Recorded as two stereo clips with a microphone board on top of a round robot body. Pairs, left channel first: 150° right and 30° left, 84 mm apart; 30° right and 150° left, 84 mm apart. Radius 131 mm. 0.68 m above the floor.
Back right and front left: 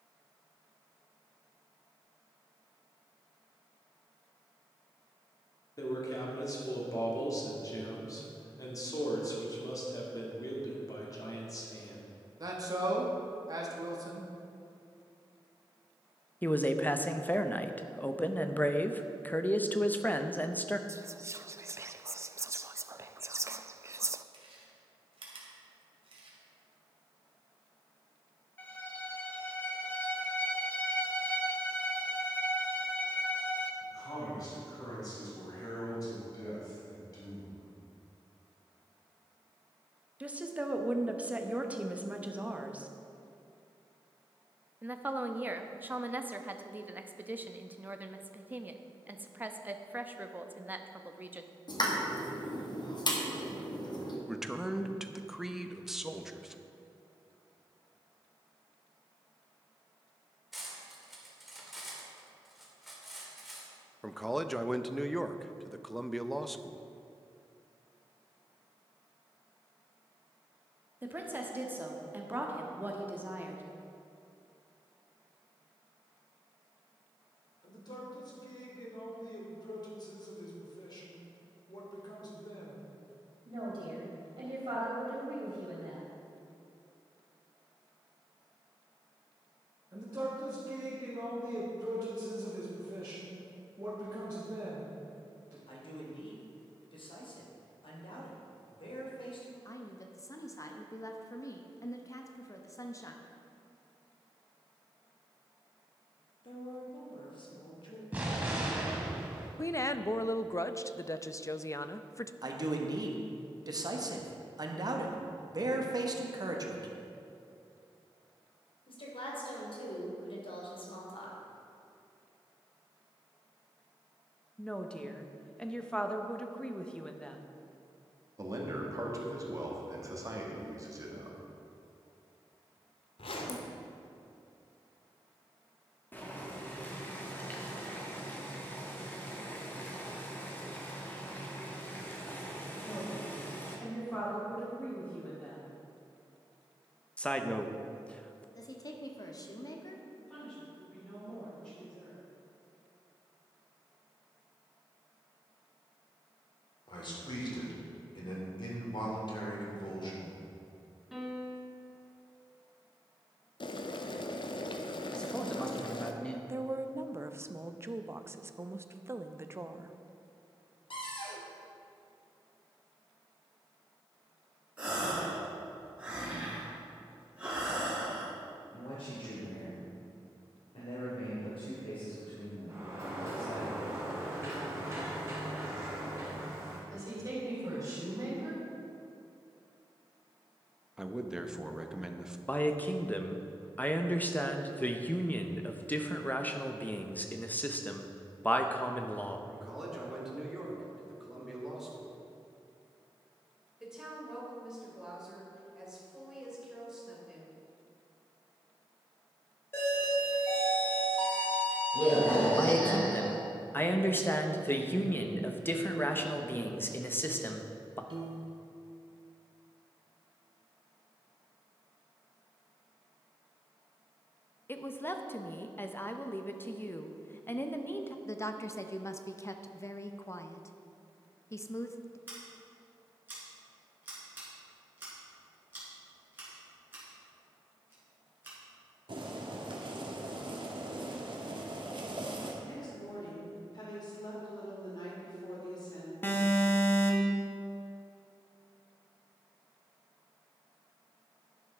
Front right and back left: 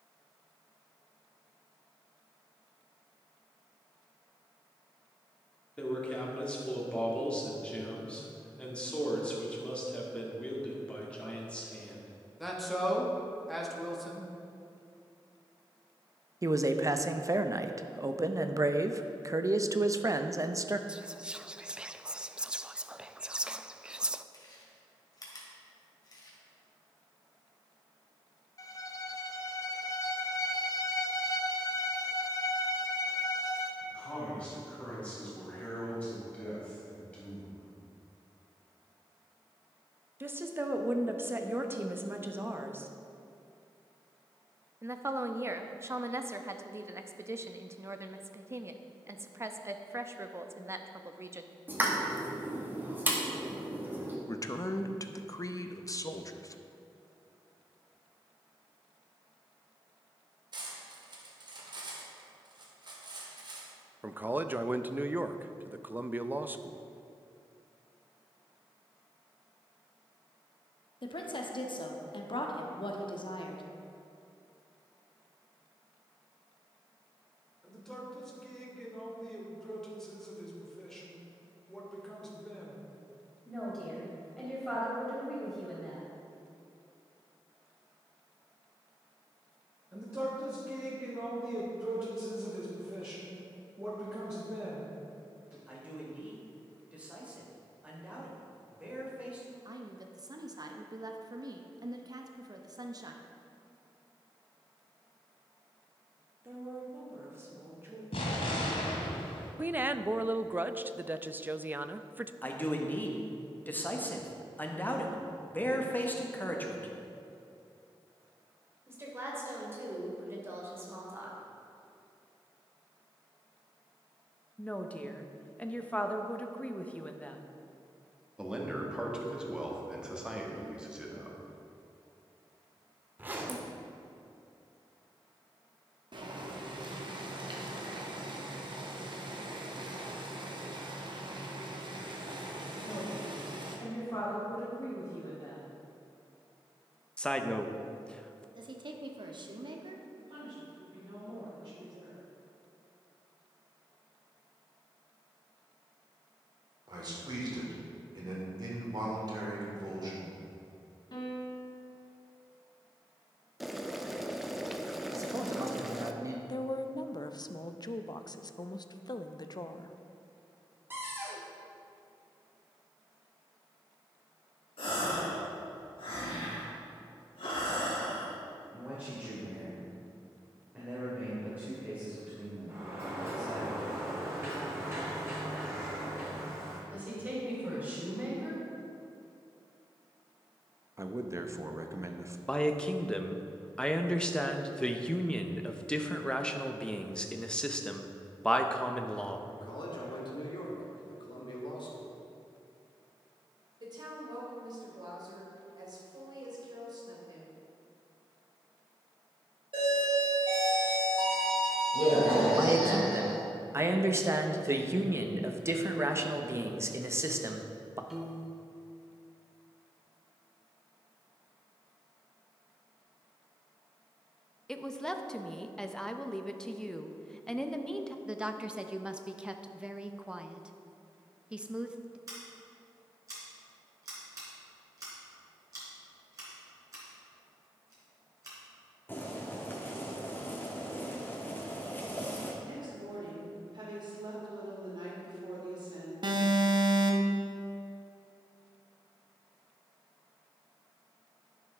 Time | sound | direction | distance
5.8 | a man speaking | 105° right | 2.5 m
12.4 | a man speaking | 60° left | 1.8 m
16.4 | a man speaking | 155° left | 0.8 m
20.9 | whispering | 75° left | 0.6 m
24.3 | chewing | 15° left | 2 m
28.6 | a violin | 80° right | 1.0 m
33.8 | a man speaking | 105° right | 4 m
40.2 | a woman speaking | 95° left | 1.1 m
44.8 | a woman speaking | 95° left | 0.8 m
51.7 | a pop | 150° right | 1.8 m
54.3 | a man speaking | 55° right | 0.9 m
60.5 | cutlery clinking | 120° left | 2.0 m
64.0 | a man speaking | 125° left | 0.6 m
71.0 | a woman speaking | 35° right | 1.4 m
77.6 | a man speaking | 115° right | 3 m
83.5 | a woman speaking | 55° left | 3.5 m
89.9 | a man speaking | 90° left | 4 m
95.7 | a man speaking | 135° right | 2.5 m
99.7 | a woman speaking | 170° left | 1.1 m
106.4 | a woman speaking | 150° right | 2.5 m
108.1 | an explosion | 45° right | 0.8 m
109.6 | a woman speaking | 160° right | 0.6 m
112.4 | a man speaking | 30° left | 1.5 m
118.9 | a woman speaking | 150° right | 2.5 m
124.6 | a woman speaking | 85° right | 1.1 m
128.4 | a man speaking | 70° left | 2 m
133.2 | a zipper | 140° right | 0.9 m
136.1 | boiling | 145° left | 1.7 m
142.8 | a woman speaking | 80° right | 4 m
147.2 | a man speaking | 95° right | 0.9 m
148.6 | a woman speaking | 170° left | 1.3 m
150.2 | a woman speaking | 130° left | 3.5 m
156.9 | a man speaking | 175° right | 3 m
161.1 | a piano | 55° right | 2 m
163.6 | boiling | 125° right | 0.6 m
165.1 | a man speaking | 135° left | 1.4 m
166.5 | a woman speaking | 20° right | 0.7 m
170.9 | a cupboard door | 150° right | 1.7 m
174.8 | a gasp | 45° right | 4 m
178.7 | a man speaking | 140° right | 2.5 m
182.7 | a sliding door | 90° left | 3 m
186.9 | a woman speaking | 80° left | 4 m
191.0 | a man speaking | 110° left | 1.0 m
192.5 | a man speaking | 100° right | 0.9 m
199.5 | a man speaking | 55° right | 2.5 m
203.8 | a woman speaking | 110° left | 3 m
209.7 | a doorbell | 150° left | 4 m
212.6 | a man speaking | 170° left | 1.1 m
218.1 | a piano | 65° left | 0.9 m
224.7 | a woman speaking | 110° right | 0.9 m
228.2 | a woman speaking | 145° right | 0.9 m
232.3 | scissors | 100° left | 3.5 m
239.1 | boiling | 35° left | 1.8 m
242.6 | a woman speaking | 175° left | 2.5 m
246.2 | an alarm | 150° left | 1.3 m